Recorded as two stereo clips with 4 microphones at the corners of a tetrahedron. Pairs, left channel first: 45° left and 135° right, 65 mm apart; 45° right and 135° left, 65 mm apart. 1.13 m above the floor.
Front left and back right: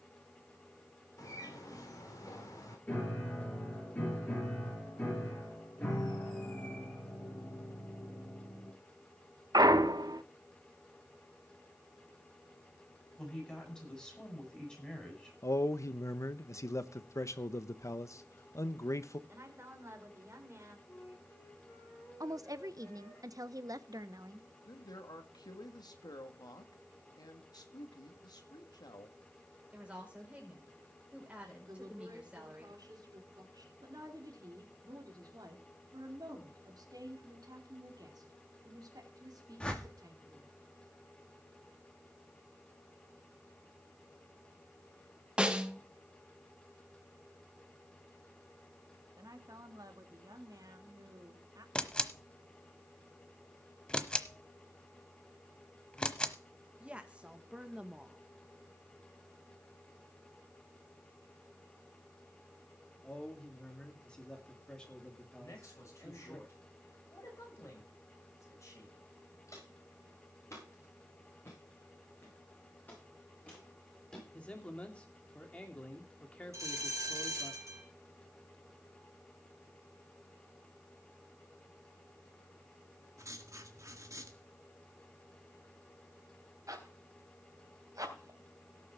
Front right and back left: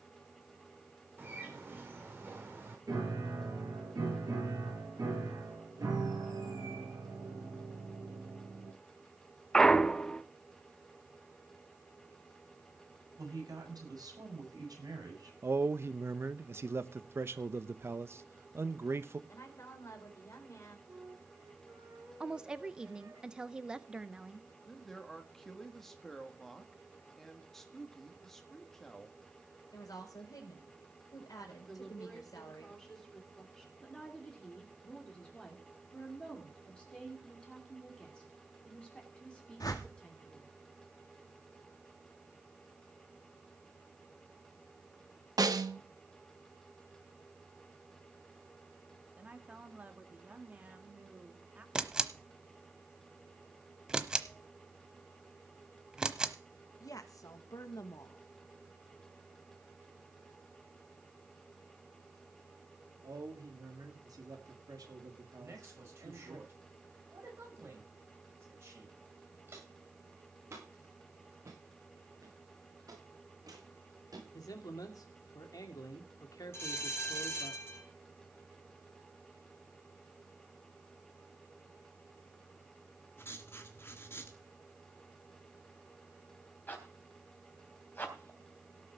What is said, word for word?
When he got into the swing with each marriage. Oh, he murmured as he left the threshold of the palace, ungrateful. And I fell in love with a young man. Almost every evening until he left Durnmelling. Then there are Killy the Sparrowhawk and Spooky the Screech Owl. There was also Higman, who added the to the meager salary. But neither did he, nor did his wife, for a moment abstain from attacking their guest in respect to his feats at Tankerville. Then I fell in love with a young man who happened. Yes, I'll burn them all. Oh, he murmured as he left the threshold of the palace. Next was too short. What a dumpling, said she. His implements for angling were carefully disposed on.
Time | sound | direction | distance
1.2 | a bird | 75° left | 3.5 m
2.9 | a piano | 115° left | 8 m
9.5 | a clunk | 125° right | 0.6 m
13.2 | a woman speaking | 120° left | 8 m
15.4 | a man speaking | 85° left | 0.9 m
19.3 | a woman speaking | 85° right | 3.5 m
20.9 | a flute | 95° left | 10 m
22.2 | a woman speaking | 150° right | 0.8 m
24.7 | a man speaking | 40° left | 1.6 m
29.7 | a woman speaking | 65° right | 4.5 m
31.7 | a woman speaking | 125° right | 3.5 m
33.8 | a woman speaking | 120° right | 2.5 m
39.6 | a whoosh | 30° right | 2 m
45.4 | a snare drum | 150° left | 0.9 m
49.2 | a woman speaking | 160° right | 2 m
51.8 | a camera shutter | 80° left | 1.0 m
56.8 | a woman speaking | 65° right | 1.5 m
63.0 | a man speaking | 120° left | 3 m
65.4 | a man speaking | 90° left | 6 m
69.5 | footsteps | 85° left | 8.5 m
74.3 | a man speaking | 25° right | 2.5 m
76.5 | a bell | 95° right | 5 m
83.2 | writing | 95° right | 1.7 m
86.7 | a zipper | 105° right | 3.5 m